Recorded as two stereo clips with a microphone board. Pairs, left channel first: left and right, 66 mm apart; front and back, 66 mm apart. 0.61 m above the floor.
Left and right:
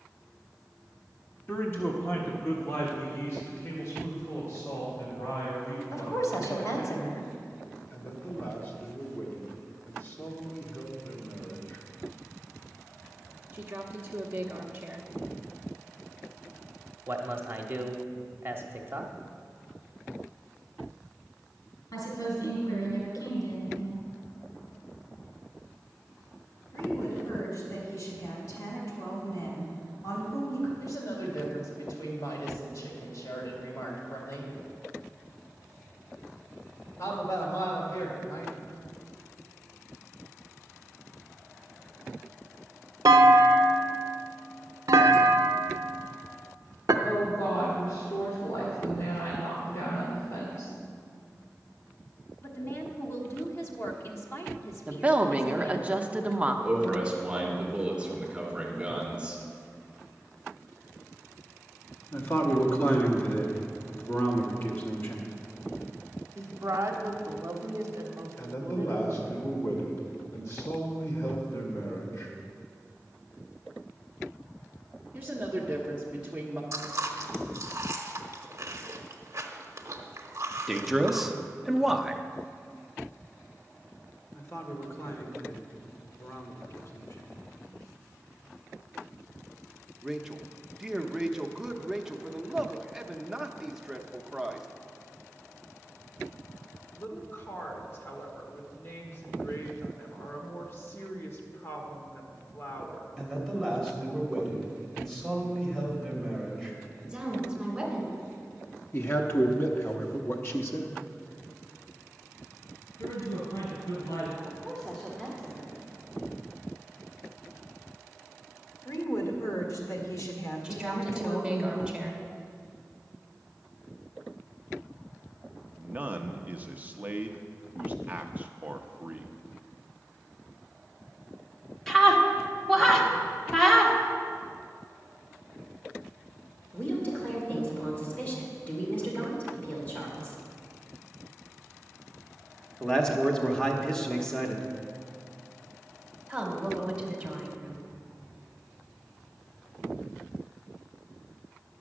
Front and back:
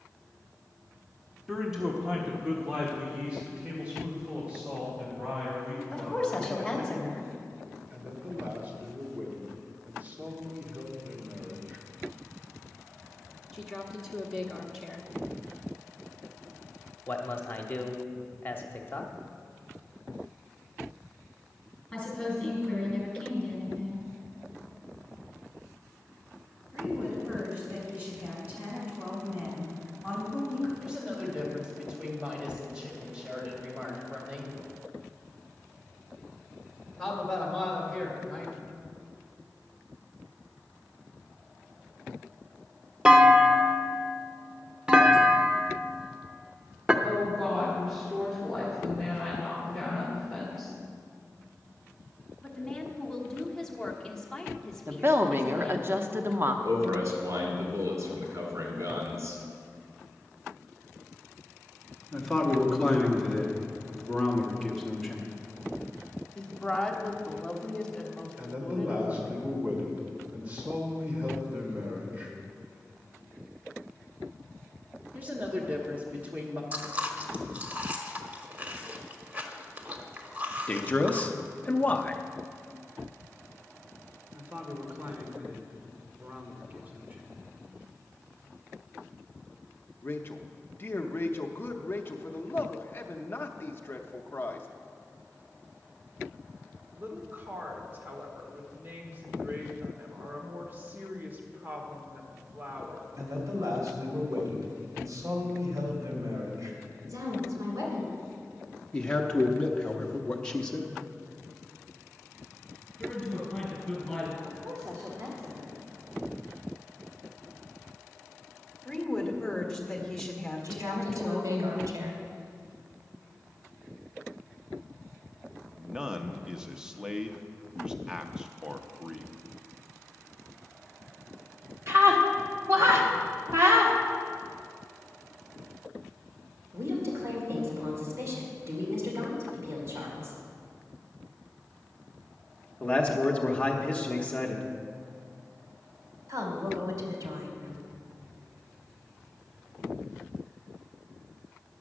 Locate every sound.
1.5 s a man speaking: 100° left, 1.0 m; by 6.9 s 120° left, 4 m
5.9 s a woman speaking: 80° left, 2.5 m
7.9 s a man speaking: 130° left, 1.6 m
13.5 s a woman speaking: 90° right, 1.0 m
17.1 s a man speaking: 50° right, 1.1 m
21.9 s a woman speaking: 75° left, 4 m
26.7 s a woman speaking: 120° left, 4 m
30.8 s a woman speaking: 105° left, 3 m
37.0 s a man speaking: 85° left, 2.5 m
43.0 s a clunk: 105° right, 0.7 m
47.0 s a woman speaking: 90° left, 1.8 m
52.4 s a woman speaking: 75° left, 1.4 m
54.9 s a woman speaking: 145° right, 0.8 m
56.6 s a man speaking: 160° right, 2.5 m
62.1 s a man speaking: 90° left, 1.3 m
66.3 s a woman speaking: 75° right, 1.1 m
68.4 s a man speaking: 120° left, 1.6 m
75.1 s a woman speaking: 145° right, 1.2 m
76.7 s chewing: 120° right, 1.0 m
80.7 s a man speaking: 10° right, 0.6 m
84.3 s a man speaking: 125° left, 1.6 m
90.0 s a man speaking: 15° right, 0.7 m
96.9 s a woman speaking: 130° left, 1.7 m
103.2 s a man speaking: 175° left, 2.5 m
107.1 s a woman speaking: 170° right, 3 m
108.9 s a man speaking: 70° left, 0.8 m
113.0 s a man speaking: 75° left, 4 m
114.4 s a woman speaking: 165° left, 1.4 m
118.8 s a woman speaking: 80° left, 1.9 m
120.6 s a woman speaking: 170° right, 2 m
125.8 s a man speaking: 115° right, 0.6 m
131.9 s a scream: 170° left, 1.6 m
136.7 s a woman speaking: 150° left, 2.5 m
142.8 s a man speaking: 30° left, 1.1 m
146.3 s a woman speaking: 165° right, 2 m